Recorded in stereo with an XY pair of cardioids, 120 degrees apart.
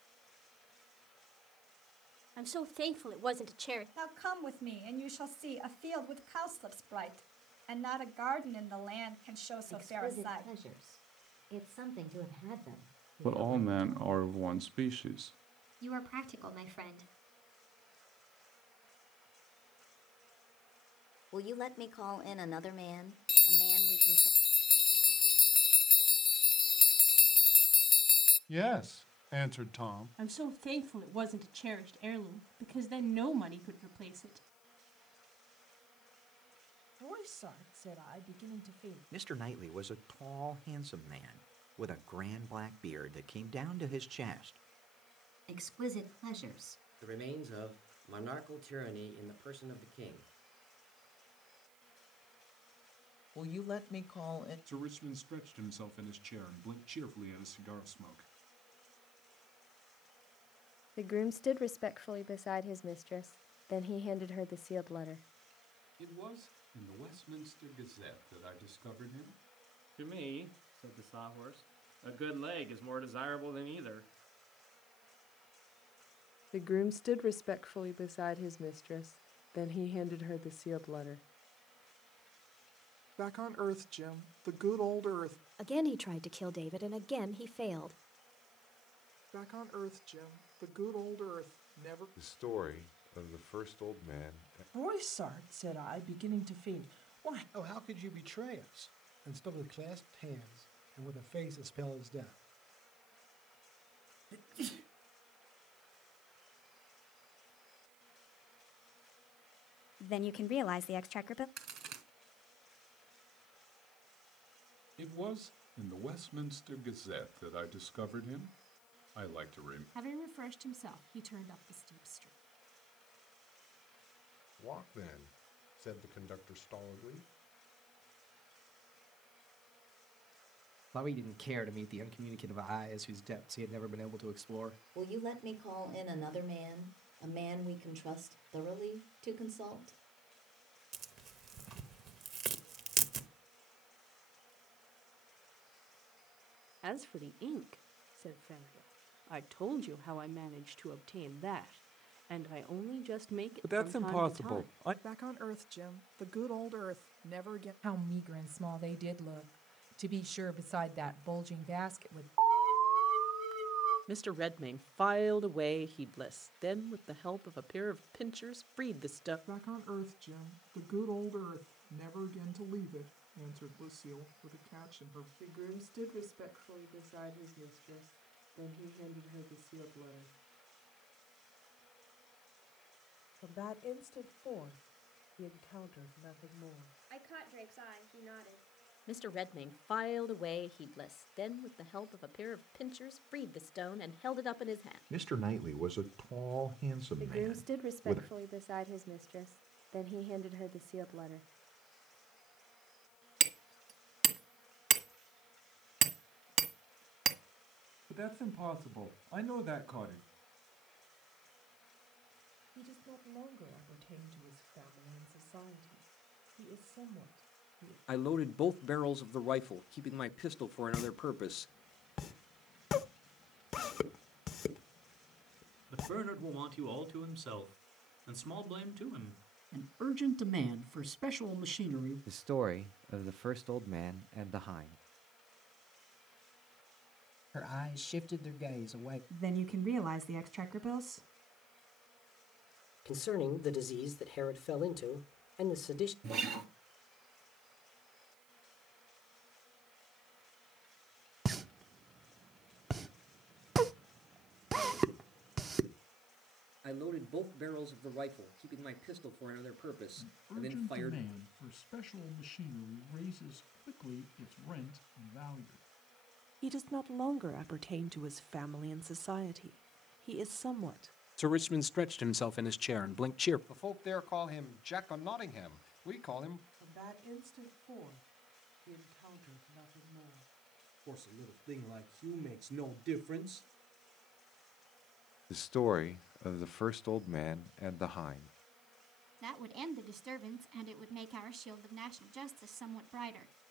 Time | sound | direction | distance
2.4 | a woman speaking | 70° right | 1.1 m
4.0 | a woman speaking | 70° right | 2.5 m
9.7 | a woman speaking | 65° right | 1.4 m
13.2 | a man speaking | 65° right | 0.7 m
15.8 | a woman speaking | 65° right | 2 m
21.3 | a woman speaking | 65° left | 0.9 m
23.3 | a bell | 35° left | 0.5 m
28.5 | a man speaking | straight ahead | 0.9 m
30.2 | a woman speaking | 50° right | 1.4 m
37.0 | a woman speaking | 55° right | 1.4 m
39.1 | a man speaking | 45° right | 0.8 m
45.5 | a woman speaking | 65° right | 2.5 m
47.0 | a man speaking | 65° right | 3 m
53.4 | a woman speaking | 45° left | 0.9 m
54.7 | a man speaking | 55° right | 1.8 m
61.0 | a woman speaking | 45° left | 0.5 m
66.0 | a man speaking | 70° right | 2.5 m
70.0 | a man speaking | 60° right | 2.5 m
76.5 | a woman speaking | 50° left | 0.6 m
83.2 | a woman speaking | 65° right | 1.0 m
85.6 | a woman speaking | 5° right | 0.7 m
89.3 | a woman speaking | 60° right | 1.2 m
92.2 | a man speaking | 60° left | 1.0 m
94.7 | a woman speaking | 60° right | 1.7 m
97.5 | a man speaking | 45° right | 1.1 m
104.3 | a sneeze | 60° right | 2 m
110.0 | a woman speaking | 70° left | 0.5 m
111.6 | a crack | 70° right | 3 m
115.0 | a man speaking | 60° right | 1.5 m
120.0 | a woman speaking | 45° right | 1.3 m
124.6 | a man speaking | 60° left | 1.1 m
130.9 | a man speaking | 35° right | 1.2 m
134.9 | a woman speaking | 70° right | 3.5 m
140.9 | tearing paper | 55° right | 1.2 m
146.8 | a woman speaking | 50° right | 0.8 m
153.6 | a man speaking | 25° right | 0.6 m
155.0 | a woman speaking | 45° right | 0.5 m
157.8 | a woman speaking | 40° right | 1.1 m
162.4 | an alarm | 65° right | 2 m
164.1 | a woman speaking | 25° right | 0.6 m
169.5 | a woman speaking | 55° right | 1.7 m
175.4 | a woman speaking | 65° right | 2 m
183.4 | a woman speaking | 70° left | 1.1 m
187.1 | a woman speaking | 70° right | 3.5 m
189.1 | a woman speaking | 50° left | 0.8 m
195.1 | a man speaking | 45° right | 0.9 m
197.2 | a woman speaking | 60° right | 0.9 m
203.4 | hammering | 55° right | 1.6 m
208.1 | a man speaking | 60° right | 1.8 m
212.8 | a woman speaking | 65° right | 1.7 m
218.1 | a man speaking | 60° left | 0.7 m
220.9 | a pop | 50° left | 0.8 m
225.9 | a man speaking | 70° right | 2.5 m
229.7 | a man speaking | 50° right | 1.5 m
232.3 | a man speaking | 60° right | 0.5 m
237.5 | a man speaking | 10° left | 0.8 m
239.3 | a woman speaking | 40° right | 1.3 m
243.1 | a man speaking | 70° left | 1.0 m
246.2 | a guitar | 60° right | 2.5 m
251.4 | a pop | 30° right | 0.6 m
256.8 | a man speaking | 60° right | 2.5 m
260.2 | a man speaking | 60° left | 1.3 m
266.6 | a woman speaking | 30° right | 0.7 m
271.4 | a man speaking | 35° left | 0.6 m
273.7 | a man speaking | 50° left | 1.1 m
276.8 | a woman speaking | 70° right | 2.5 m
281.1 | a man speaking | 65° right | 2.5 m
285.5 | a man speaking | 55° left | 0.5 m
289.4 | a woman speaking | 55° right | 1.6 m